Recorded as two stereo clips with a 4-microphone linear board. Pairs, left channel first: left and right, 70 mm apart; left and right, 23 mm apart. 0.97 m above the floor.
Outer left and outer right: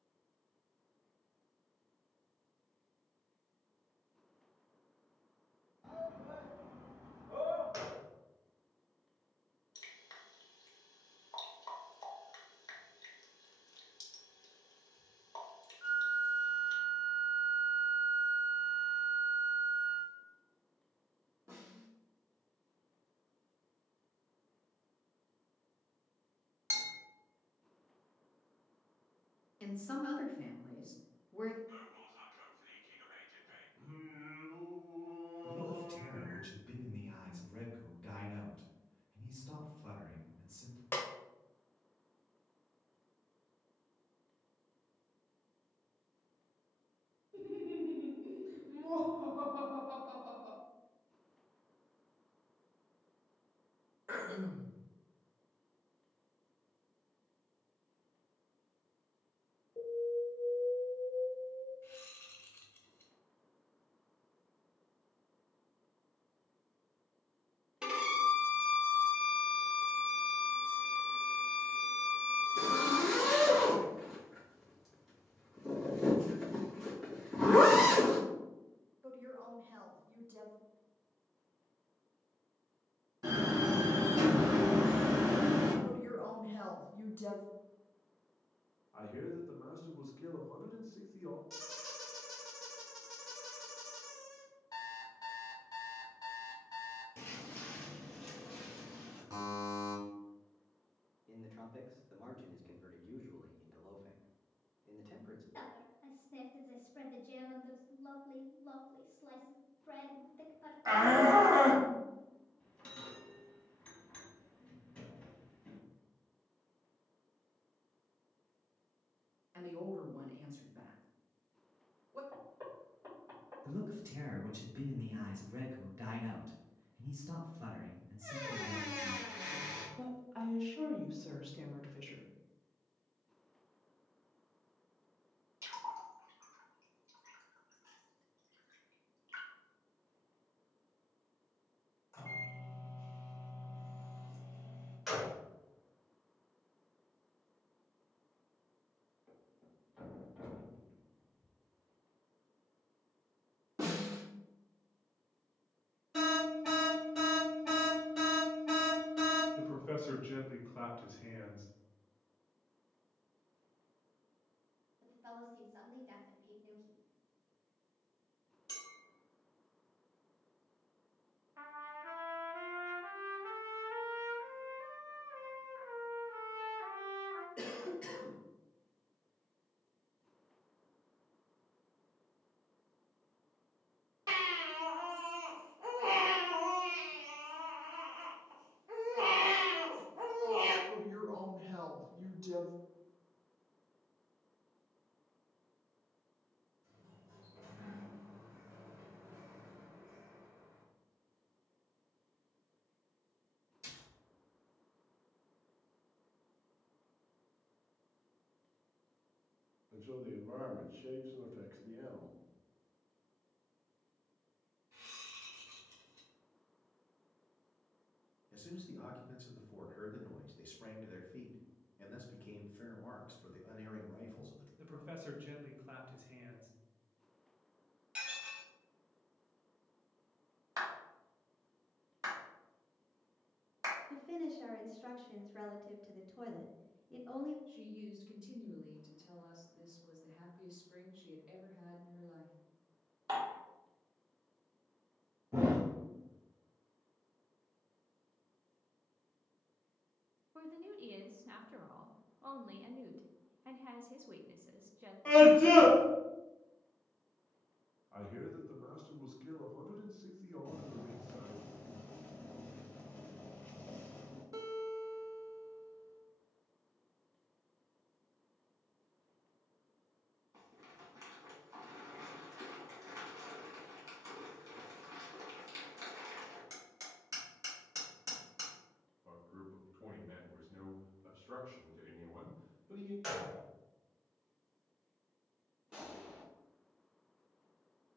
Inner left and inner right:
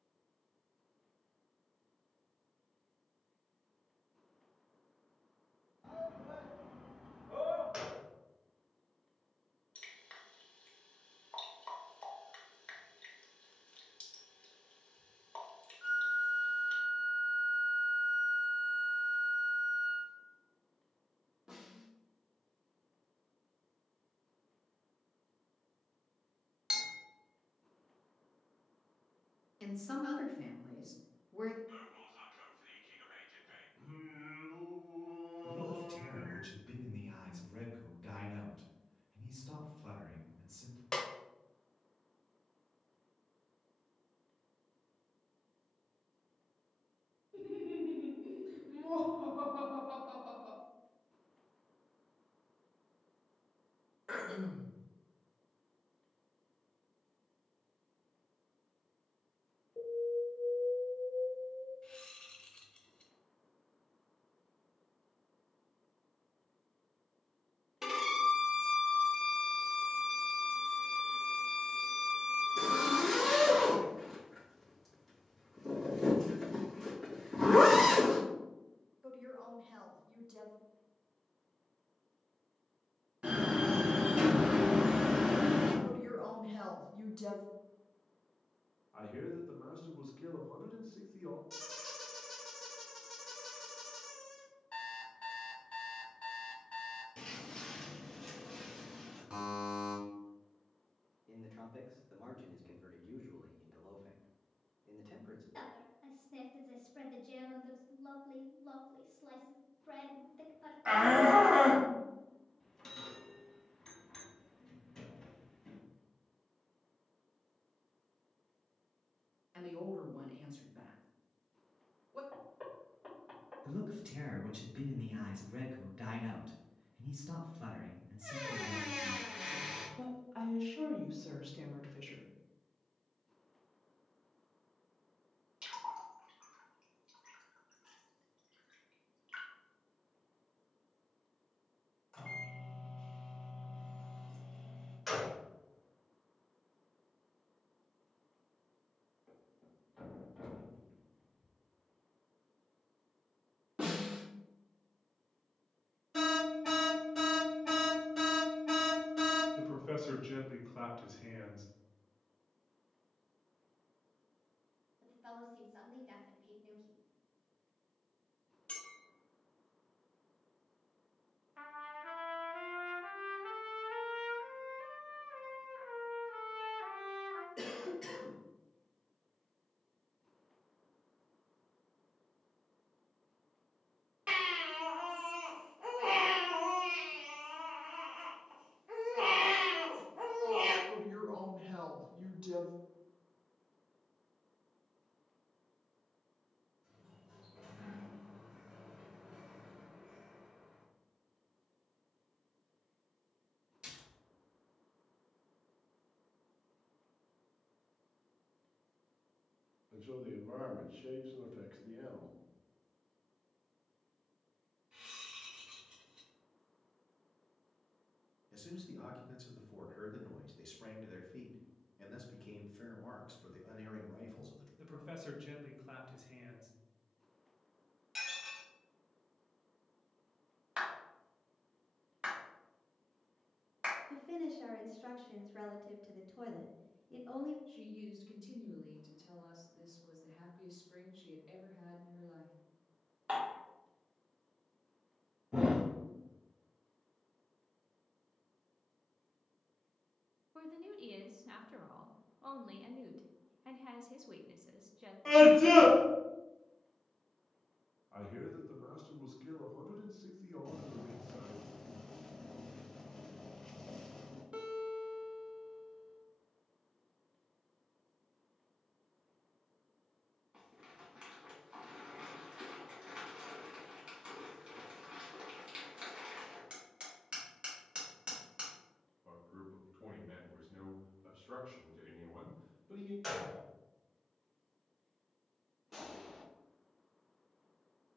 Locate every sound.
5.8 s a shout: 5° right (ahead or behind), 1.0 m; by 7.7 s 60° right (ahead or behind), 1.7 m
7.7 s a gunshot: 55° right (ahead or behind), 0.8 m
9.8 s dripping: 85° left, 0.8 m
15.8 s a flute: 20° right (ahead or behind), 0.6 m
21.5 s a snare drum: 45° right (ahead or behind), 1.4 m
26.7 s a bell: 40° right (ahead or behind), 0.9 m
29.6 s a woman speaking: 15° left (ahead or behind), 1.1 m
31.7 s whispering: 55° right (ahead or behind), 1.6 m
33.8 s singing: 35° right (ahead or behind), 1.1 m
35.4 s a man speaking: 15° left (ahead or behind), 2 m
40.9 s a snare drum: 35° left (ahead or behind), 0.7 m
47.3 s laughter: 55° right (ahead or behind), 1.8 m
54.1 s throat clearing: 35° right (ahead or behind), 0.9 m
59.8 s an alarm: 60° left (ahead or behind), 1.2 m
61.8 s a whoosh: 40° left (ahead or behind), 0.9 m
67.8 s a violin: 15° right (ahead or behind), 1.0 m
72.6 s a zipper: 5° right (ahead or behind), 1.7 m
79.0 s a woman speaking: 35° right (ahead or behind), 0.7 m
83.2 s a door slam: 75° right (ahead or behind), 1.2 m
85.8 s a woman speaking: 30° left (ahead or behind), 0.8 m
88.9 s a man speaking: 50° left (ahead or behind), 1.0 m
91.5 s a squeak: centre (ahead or behind), 1.5 m
94.7 s an alarm clock: 70° left (ahead or behind), 0.9 m
97.2 s footsteps: 35° left (ahead or behind), 1.1 m; by 99.2 s 10° right (ahead or behind), 2.5 m
99.3 s a buzzer: 70° right (ahead or behind), 2.0 m
101.3 s a man speaking: centre (ahead or behind), 1.4 m
105.5 s a woman speaking: 30° left (ahead or behind), 1.2 m
110.8 s a shout: 60° right (ahead or behind), 1.3 m
112.6 s a bell: 15° left (ahead or behind), 1.0 m
119.5 s a woman speaking: 45° right (ahead or behind), 1.1 m
122.3 s knocking: 55° right (ahead or behind), 2.0 m
123.6 s a man speaking: 55° right (ahead or behind), 1.9 m
128.2 s a squeak: 70° right (ahead or behind), 2 m
130.0 s a woman speaking: centre (ahead or behind), 1.2 m
135.6 s a splash: 45° right (ahead or behind), 1.3 m
142.1 s a microwave: 45° left (ahead or behind), 1.4 m
145.1 s a gunshot: 5° right (ahead or behind), 1.9 m
149.3 s a thud: 10° right (ahead or behind), 1.7 m
153.8 s a snare drum: 55° right (ahead or behind), 2.0 m
156.1 s an alarm: 5° right (ahead or behind), 2.0 m
159.6 s a man speaking: 25° left (ahead or behind), 1.2 m
165.0 s a woman speaking: 55° right (ahead or behind), 1.4 m
168.7 s a clink: 80° left, 0.9 m
171.6 s a trumpet: 45° right (ahead or behind), 0.5 m
177.6 s a cough: 15° left (ahead or behind), 1.1 m
184.3 s a baby crying: 85° right, 1.8 m
190.9 s a woman speaking: 55° right (ahead or behind), 0.8 m
196.8 s a sliding door: 50° right (ahead or behind), 1.9 m
203.8 s a splash: 55° right (ahead or behind), 1.2 m
209.9 s a man speaking: 45° right (ahead or behind), 1.0 m
214.9 s a whoosh: 50° right (ahead or behind), 1.8 m
218.5 s a man speaking: 25° left (ahead or behind), 0.9 m
224.8 s a man speaking: 25° right (ahead or behind), 0.8 m
228.2 s dishes clattering: 15° right (ahead or behind), 0.7 m
230.8 s a clap: 65° right (ahead or behind), 1.3 m
234.1 s a woman speaking: centre (ahead or behind), 0.6 m
237.7 s a woman speaking: 15° right (ahead or behind), 1.8 m
243.3 s dishes clattering: 85° right, 1.3 m
245.5 s a thud: 50° right (ahead or behind), 1.6 m
250.6 s a woman speaking: 30° right (ahead or behind), 0.5 m
255.2 s a scream: 15° left (ahead or behind), 1.4 m
258.1 s a man speaking: 15° right (ahead or behind), 1.0 m
260.6 s boiling: 25° left (ahead or behind), 0.8 m
264.5 s a guitar: 60° right (ahead or behind), 0.6 m
270.5 s a rattle: 55° right (ahead or behind), 1.8 m
276.7 s hammering: 60° right (ahead or behind), 1.4 m
279.2 s a man speaking: 50° right (ahead or behind), 1.2 m
283.2 s a gunshot: centre (ahead or behind), 2.0 m
285.9 s a gunshot: 15° right (ahead or behind), 1.3 m